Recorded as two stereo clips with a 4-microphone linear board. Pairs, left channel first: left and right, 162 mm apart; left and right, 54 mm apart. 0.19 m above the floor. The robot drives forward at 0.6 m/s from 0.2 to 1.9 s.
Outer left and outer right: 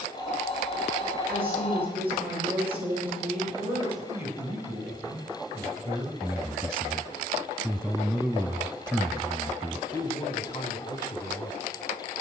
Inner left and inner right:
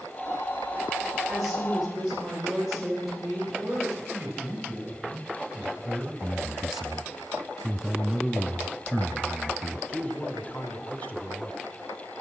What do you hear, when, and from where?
1.3 s a woman speaking: 10° right (ahead or behind), 9.5 m
4.1 s a man speaking: 20° right (ahead or behind), 3 m
6.2 s a man speaking: 5° left (ahead or behind), 1.1 m
9.9 s a man speaking: 30° left (ahead or behind), 1.3 m